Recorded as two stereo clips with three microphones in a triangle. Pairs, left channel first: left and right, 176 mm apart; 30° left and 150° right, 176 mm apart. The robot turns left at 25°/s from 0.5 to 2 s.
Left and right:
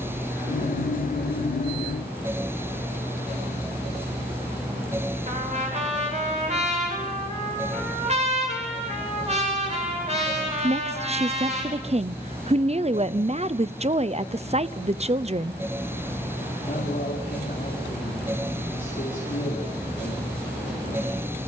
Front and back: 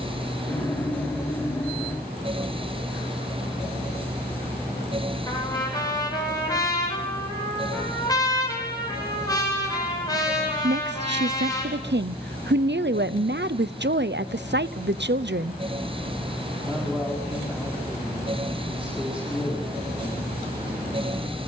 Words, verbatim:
Next she sent for the king, who nearly went mad with joy at the sight of the children.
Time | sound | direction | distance
5.3 | a trumpet | 40° right | 8.5 m
10.6 | a woman speaking | 145° right | 0.7 m
16.6 | a man speaking | 130° left | 4.5 m